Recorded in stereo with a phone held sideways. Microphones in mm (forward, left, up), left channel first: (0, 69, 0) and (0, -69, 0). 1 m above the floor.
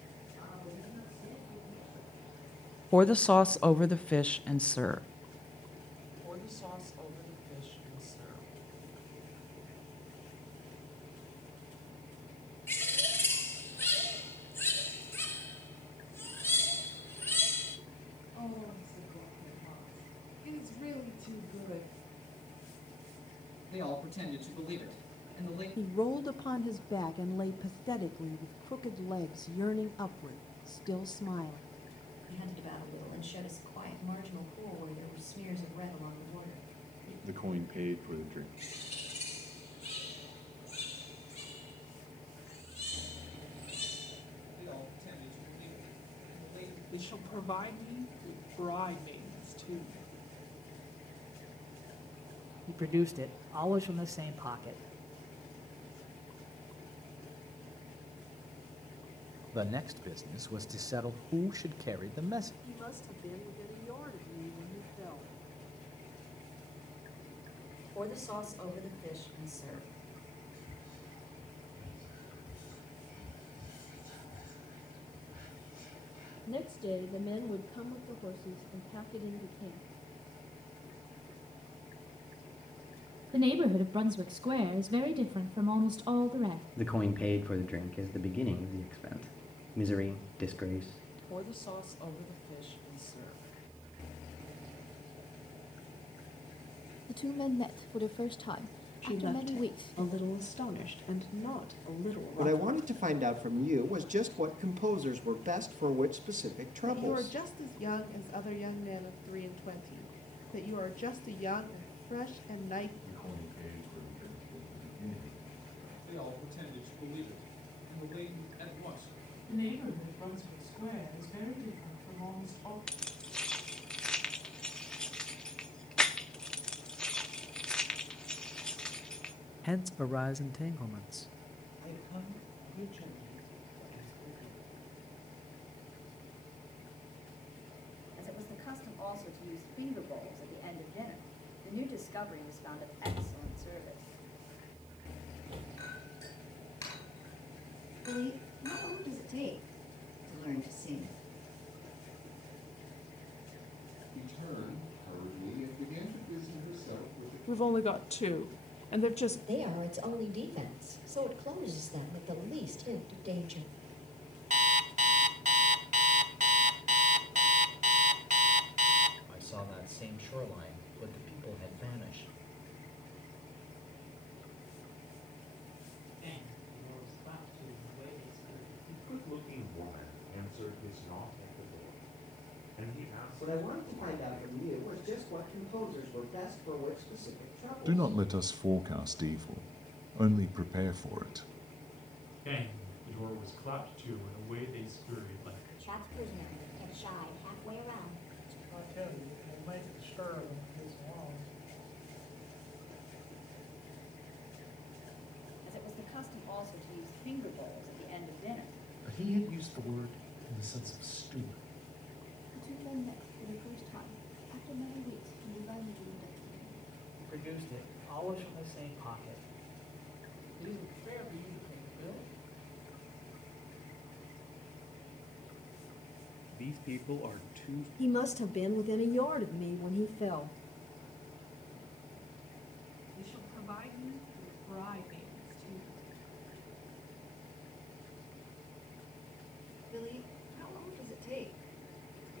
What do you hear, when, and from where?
0.3 s a man speaking: 60° left (ahead or behind), 6.5 m
2.9 s a woman speaking: 10° left (ahead or behind), 0.5 m
6.2 s a woman speaking: 5° left (ahead or behind), 3 m
12.7 s a bird: 15° left (ahead or behind), 1.2 m
18.4 s a woman speaking: 75° left (ahead or behind), 2.5 m
23.7 s a man speaking: 50° left (ahead or behind), 7.5 m
25.8 s a woman speaking: 30° left (ahead or behind), 0.8 m
32.3 s a woman speaking: 60° left (ahead or behind), 4.5 m
37.2 s a man speaking: 65° right (ahead or behind), 1.2 m
38.6 s a bird: 55° left (ahead or behind), 3 m
44.6 s a man speaking: 80° left, 6.5 m
46.9 s a woman speaking: 40° left (ahead or behind), 1.9 m
52.7 s a man speaking: 20° right (ahead or behind), 0.9 m
59.5 s a man speaking: 25° right (ahead or behind), 0.7 m
62.6 s a woman speaking: 15° left (ahead or behind), 1.8 m
68.0 s a woman speaking: 20° left (ahead or behind), 4 m
70.5 s whispering: 60° left (ahead or behind), 8.5 m
76.5 s a woman speaking: 35° left (ahead or behind), 1.1 m
83.3 s a woman speaking: 35° right (ahead or behind), 1.1 m
86.8 s a man speaking: 10° left (ahead or behind), 1.3 m
91.3 s a woman speaking: 40° left (ahead or behind), 1.8 m
97.1 s a woman speaking: 35° left (ahead or behind), 0.9 m
99.0 s a woman speaking: 60° left (ahead or behind), 2 m
102.4 s a man speaking: 65° right (ahead or behind), 1.5 m
106.9 s a woman speaking: 70° left (ahead or behind), 1.6 m
113.0 s a man speaking: 50° left (ahead or behind), 7 m
116.1 s a man speaking: 80° left, 7.5 m
119.5 s a woman speaking: 30° left (ahead or behind), 9 m
122.9 s keys jangling: 5° left (ahead or behind), 1.0 m
129.6 s a man speaking: centre (ahead or behind), 0.5 m
131.8 s a man speaking: 60° left (ahead or behind), 5.5 m
138.2 s a woman speaking: 25° left (ahead or behind), 2.5 m
143.1 s a cupboard door: 40° right (ahead or behind), 1.2 m
145.8 s a clink: 30° left (ahead or behind), 9.5 m
148.1 s a woman speaking: 25° left (ahead or behind), 7.5 m
154.1 s a man speaking: 75° left (ahead or behind), 8.5 m
157.5 s a woman speaking: 50° left (ahead or behind), 1.1 m
159.5 s a woman speaking: 50° right (ahead or behind), 4 m
164.5 s an alarm clock: 65° right (ahead or behind), 1.0 m
169.3 s a man speaking: 15° left (ahead or behind), 3 m
176.2 s a man speaking: 85° left, 10 m
178.9 s a man speaking: 70° left (ahead or behind), 4 m
183.4 s a man speaking: 65° left (ahead or behind), 4.5 m
187.8 s a man speaking: 30° right (ahead or behind), 0.8 m
192.4 s a man speaking: 65° left (ahead or behind), 7 m
195.7 s a woman speaking: 40° left (ahead or behind), 4.5 m
198.7 s a man speaking: 40° left (ahead or behind), 6 m
205.7 s a woman speaking: 55° left (ahead or behind), 2.5 m
209.1 s a man speaking: 10° left (ahead or behind), 7 m
212.6 s a woman speaking: 30° left (ahead or behind), 2.5 m
217.2 s a man speaking: 10° left (ahead or behind), 5 m
220.6 s a woman speaking: 30° left (ahead or behind), 5.5 m
226.5 s a man speaking: 80° left, 1.2 m
228.0 s a woman speaking: 55° left (ahead or behind), 1.3 m
233.2 s a woman speaking: 20° left (ahead or behind), 6.5 m
239.9 s a woman speaking: 15° left (ahead or behind), 4.5 m